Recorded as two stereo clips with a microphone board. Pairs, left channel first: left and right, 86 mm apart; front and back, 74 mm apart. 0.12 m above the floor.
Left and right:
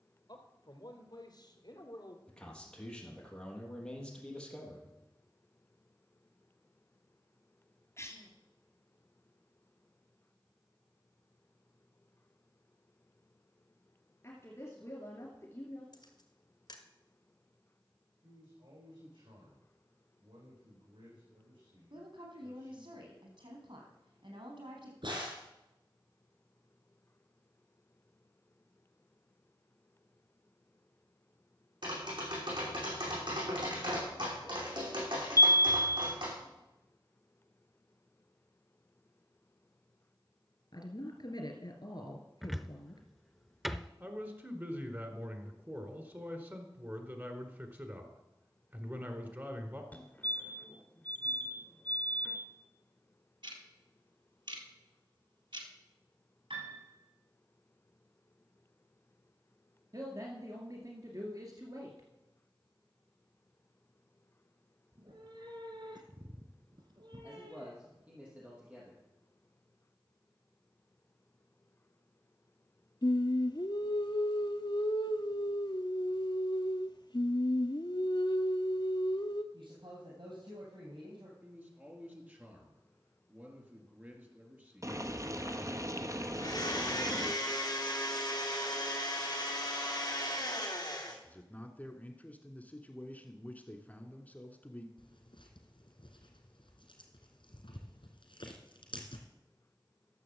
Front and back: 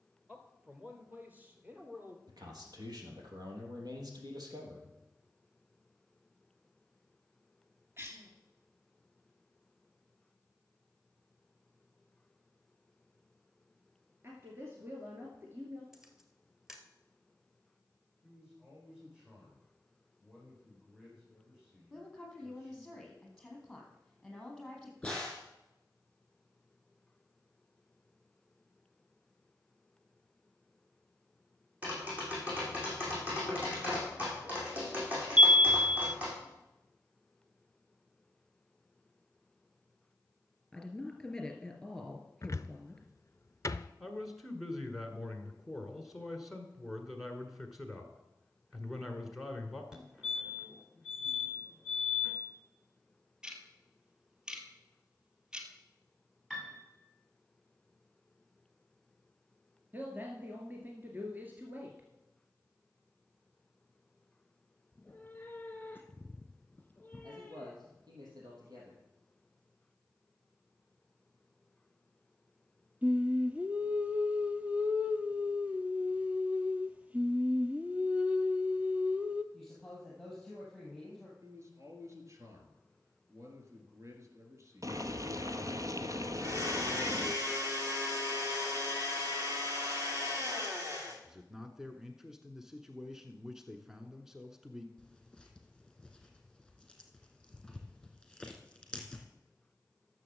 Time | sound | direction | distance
0.3 | a man speaking | 105° left | 2 m
2.3 | a man speaking | 170° left | 3.5 m
8.0 | a cough | 135° left | 2 m
14.2 | a woman speaking | 140° left | 2 m
15.9 | a camera shutter | 100° left | 1.7 m
18.2 | a man speaking | 100° right | 8 m
21.9 | a woman speaking | 85° right | 4.5 m
25.0 | a crack | 80° right | 4 m
31.8 | tapping | 110° right | 5.5 m
35.4 | a chime | 115° left | 0.6 m
40.7 | a woman speaking | 85° left | 3 m
42.4 | a cupboard door | straight ahead | 0.5 m
44.0 | a man speaking | 90° right | 1.5 m
49.9 | a fire alarm | 120° left | 2 m
53.4 | ticking | 100° right | 1.7 m
56.5 | a piano | 90° right | 6.5 m
59.9 | a man speaking | 120° right | 1.8 m
64.9 | a cat meowing | 65° right | 1.8 m
67.2 | a man speaking | 165° right | 3.5 m
73.0 | singing | 115° left | 0.7 m
79.5 | a man speaking | 85° right | 3 m
81.4 | a man speaking | 155° right | 2.5 m
84.8 | boiling | 140° right | 0.8 m
86.3 | a blender | 135° left | 3.5 m
91.2 | a man speaking | 110° left | 1.0 m
95.0 | tearing paper | 85° left | 2 m